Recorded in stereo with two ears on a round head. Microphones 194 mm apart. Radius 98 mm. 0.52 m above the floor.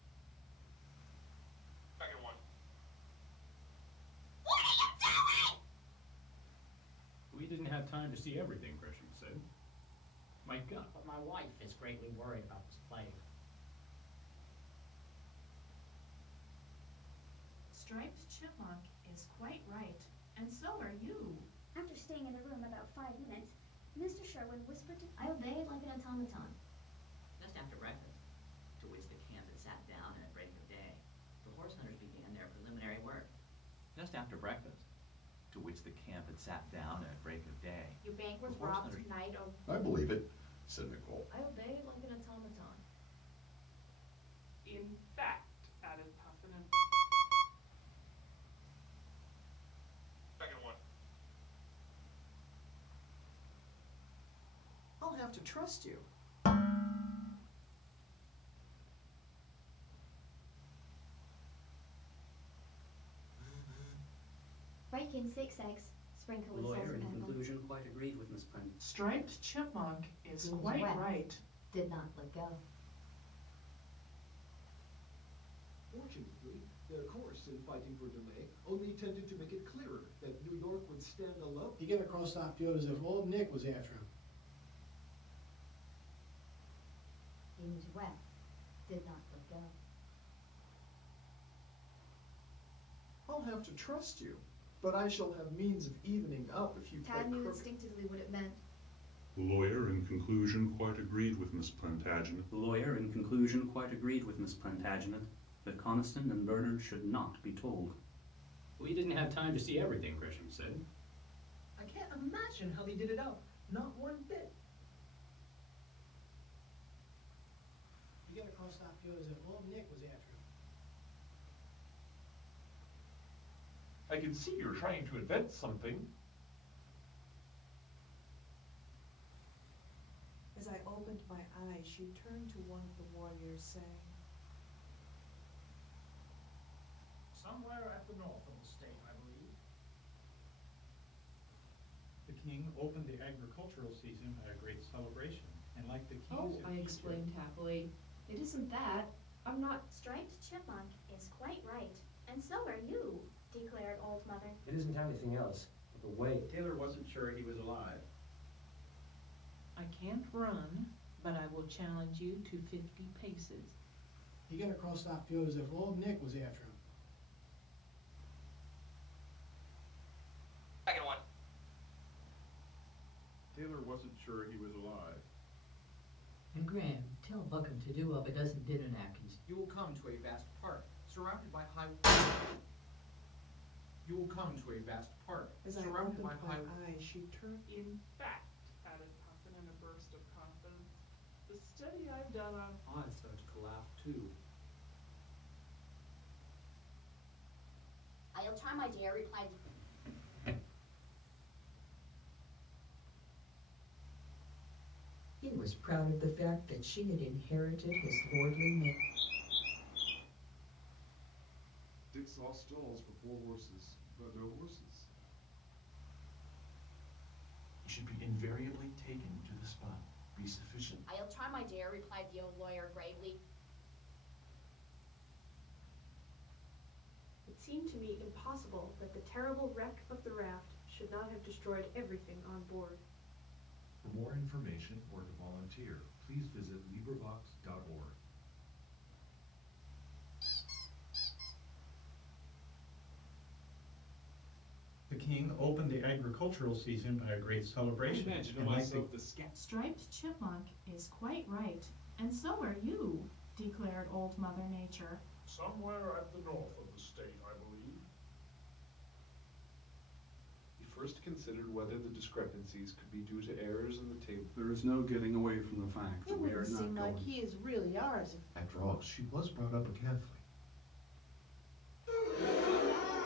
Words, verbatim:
Second one. We didn't have time to see everything, Gresham said. My gun. But my wife is greatly worried about this plague. Striped Chipmunk is quite right, and so are you. After staying in the room about five minutes, Mister Sherwood whispered to... I obeyed like an automaton. Just after breakfast, to which the camp had sat down at break of day, the horse hunters began their preliminary work. Just after breakfast, to which the camp had sat down at break of day. Your bank was robbed tonight of... I believe it, said Nicole. I obeyed like an automaton. In fact, added Puffin and... Second one. I'll have to trust you. Break in six eggs. Sprinkle with salt and pepper. Lawyer, in conclusion, quite agreed with Miss Pringle. Striped Chipmunk is Who's quite wet. right. Did not let go. Fortunately, their course in fighting for DeLay only tended to make it clearer that New York would stand alone. He came across that field as if old Nick was after him. He was wet. Did not let go. I'll have to trust you, but I shall have means of evening up if you play crooked. Tad knew instinctively what it meant. The lawyer, in conclusion, quite agreed with Miss Plantagenet. The lawyer, in conclusion, quite agreed with Miss Plantagenet that Coniston and Bernard should not be told. We didn't have time to see everything, Gresham said. I can't imagine how they did it up. Not one bit. You get across that field as if old Nick was after him. I can see you're trying to invent something. As I opened my eyes, she turned to one of the warriors, saying, somewhere at the north of the state, I believe. The king opened the agricultural season by a great celebration, and like the kings... Oh, I explained happily, it isn't that. I'm not... Striped Chipmunk is quite right, and so are you, declared Old Mother. It isn't anything else, but the way... Taylor wasn't sure he was alive. I can't run, but I will challenge you to fifty paces. He got across that field as if old Nick was after him. Second one. Taylor wasn't sure he was alive. And Graham, tell Buckham to do up a dozen dinner napkins. You will come to a vast park, surrounded by high... You will come to a vast park, As surrounded by high... Eyes, she turned... In fact, added Puffin in a burst of confidence, the study I've done on... I started to laugh, too. I'll try, my dear, replied... He was proud of the fact that she had inherited his lordly make. Dick saw stalls for four horses, but no horses. You should be invariably taken to the spot. Be sufficient. I'll try, my dear, replied the old lawyer gravely. It seemed to me impossible that the terrible wreck of the raft should not have destroyed everything on board. For more information or to volunteer, please visit LibriVox dot org. The king opened the agricultural season by a great celebration. I imagine myself the scat. Striped Chipmunk is quite right, and so are you, declared Old Mother Nature. Somewhere at the north of the state, I believe. First considered whether the discrepancies could be due to errors in the table. There is no getting away from the fact that we are not going. It wouldn't seem like he is really ours. After all, she was brought up a Catholic.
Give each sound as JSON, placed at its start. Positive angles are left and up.
{"t": 2.0, "sound": "a man speaking", "side_deg": 60, "distance_m": 2.0}
{"t": 4.5, "sound": "a shout", "side_deg": 20, "distance_m": 2.0}
{"t": 7.3, "sound": "a man speaking", "side_deg": 15, "distance_m": 0.7}
{"t": 10.9, "sound": "a man speaking", "side_deg": 10, "distance_m": 1.2}
{"t": 17.7, "sound": "a woman speaking", "side_deg": 35, "distance_m": 2.0}
{"t": 21.8, "sound": "a woman speaking", "side_deg": 15, "distance_m": 1.1}
{"t": 25.2, "sound": "a woman speaking", "side_deg": 10, "distance_m": 1.7}
{"t": 27.4, "sound": "a man speaking", "side_deg": 55, "distance_m": 1.1}
{"t": 34.0, "sound": "a man speaking", "side_deg": -5, "distance_m": 0.6}
{"t": 38.0, "sound": "a woman speaking", "side_deg": 35, "distance_m": 1.4}
{"t": 39.7, "sound": "a man speaking", "side_deg": 15, "distance_m": 0.8}
{"t": 41.3, "sound": "a woman speaking", "side_deg": 50, "distance_m": 1.6}
{"t": 44.6, "sound": "a woman speaking", "side_deg": 45, "distance_m": 1.5}
{"t": 46.7, "sound": "an alarm clock", "side_deg": -90, "distance_m": 0.7}
{"t": 50.4, "sound": "a man speaking", "side_deg": 5, "distance_m": 1.5}
{"t": 55.0, "sound": "a woman speaking", "side_deg": 50, "distance_m": 0.9}
{"t": 56.5, "sound": "dishes clattering", "side_deg": 30, "distance_m": 0.6}
{"t": 63.4, "sound": "a phone buzzing", "side_deg": 75, "distance_m": 1.6}
{"t": 64.9, "sound": "a woman speaking", "side_deg": 10, "distance_m": 0.7}
{"t": 66.5, "sound": "a man speaking", "side_deg": 15, "distance_m": 1.2}
{"t": 68.8, "sound": "a woman speaking", "side_deg": 10, "distance_m": 1.4}
{"t": 70.4, "sound": "a woman speaking", "side_deg": 20, "distance_m": 2.0}
{"t": 75.9, "sound": "a man speaking", "side_deg": 10, "distance_m": 1.3}
{"t": 81.8, "sound": "a man speaking", "side_deg": -20, "distance_m": 1.1}
{"t": 87.6, "sound": "a woman speaking", "side_deg": 55, "distance_m": 1.9}
{"t": 93.3, "sound": "a woman speaking", "side_deg": 10, "distance_m": 1.3}
{"t": 97.0, "sound": "a woman speaking", "side_deg": 30, "distance_m": 0.8}
{"t": 99.4, "sound": "a man speaking", "side_deg": -40, "distance_m": 0.9}
{"t": 102.5, "sound": "a man speaking", "side_deg": 10, "distance_m": 0.6}
{"t": 108.8, "sound": "a man speaking", "side_deg": -30, "distance_m": 0.8}
{"t": 111.8, "sound": "a man speaking", "side_deg": 40, "distance_m": 2.0}
{"t": 118.3, "sound": "a man speaking", "side_deg": 65, "distance_m": 1.4}
{"t": 124.1, "sound": "a man speaking", "side_deg": 30, "distance_m": 1.9}
{"t": 130.6, "sound": "a woman speaking", "side_deg": 25, "distance_m": 1.5}
{"t": 137.3, "sound": "a man speaking", "side_deg": 60, "distance_m": 2.0}
{"t": 142.3, "sound": "a man speaking", "side_deg": 25, "distance_m": 1.5}
{"t": 146.3, "sound": "a woman speaking", "side_deg": -25, "distance_m": 1.0}
{"t": 149.9, "sound": "a woman speaking", "side_deg": 35, "distance_m": 1.8}
{"t": 154.7, "sound": "a man speaking", "side_deg": 25, "distance_m": 1.2}
{"t": 156.5, "sound": "a man speaking", "side_deg": -20, "distance_m": 1.4}
{"t": 159.8, "sound": "a woman speaking", "side_deg": -20, "distance_m": 0.8}
{"t": 164.5, "sound": "a man speaking", "side_deg": 40, "distance_m": 1.5}
{"t": 170.9, "sound": "a man speaking", "side_deg": -5, "distance_m": 0.9}
{"t": 173.5, "sound": "a man speaking", "side_deg": 10, "distance_m": 0.7}
{"t": 176.5, "sound": "a man speaking", "side_deg": 20, "distance_m": 2.0}
{"t": 179.5, "sound": "a man speaking", "side_deg": 50, "distance_m": 1.4}
{"t": 182.0, "sound": "a gunshot", "side_deg": 20, "distance_m": 2.0}
{"t": 184.1, "sound": "a man speaking", "side_deg": 20, "distance_m": 1.6}
{"t": 185.6, "sound": "a woman speaking", "side_deg": -50, "distance_m": 0.9}
{"t": 187.7, "sound": "a woman speaking", "side_deg": 20, "distance_m": 1.2}
{"t": 192.9, "sound": "a man speaking", "side_deg": 55, "distance_m": 1.5}
{"t": 198.3, "sound": "a woman speaking", "side_deg": 20, "distance_m": 1.4}
{"t": 199.7, "sound": "a drawer", "side_deg": -10, "distance_m": 0.9}
{"t": 205.4, "sound": "a woman speaking", "side_deg": 45, "distance_m": 1.9}
{"t": 207.9, "sound": "a bird", "side_deg": 80, "distance_m": 0.8}
{"t": 212.1, "sound": "a man speaking", "side_deg": -40, "distance_m": 0.9}
{"t": 217.8, "sound": "a man speaking", "side_deg": 15, "distance_m": 1.5}
{"t": 221.1, "sound": "a woman speaking", "side_deg": 0, "distance_m": 1.0}
{"t": 227.5, "sound": "a woman speaking", "side_deg": 30, "distance_m": 1.4}
{"t": 234.0, "sound": "a man speaking", "side_deg": -10, "distance_m": 1.2}
{"t": 240.4, "sound": "a squeak", "side_deg": 25, "distance_m": 0.8}
{"t": 245.1, "sound": "a man speaking", "side_deg": 50, "distance_m": 1.3}
{"t": 248.1, "sound": "a man speaking", "side_deg": -25, "distance_m": 1.3}
{"t": 249.6, "sound": "a woman speaking", "side_deg": 15, "distance_m": 1.4}
{"t": 255.5, "sound": "a man speaking", "side_deg": 25, "distance_m": 2.0}
{"t": 260.8, "sound": "a man speaking", "side_deg": 30, "distance_m": 1.5}
{"t": 264.6, "sound": "a man speaking", "side_deg": -15, "distance_m": 0.7}
{"t": 266.3, "sound": "a woman speaking", "side_deg": 25, "distance_m": 1.0}
{"t": 268.6, "sound": "a man speaking", "side_deg": 20, "distance_m": 1.3}
{"t": 272.1, "sound": "a gasp", "side_deg": 45, "distance_m": 0.6}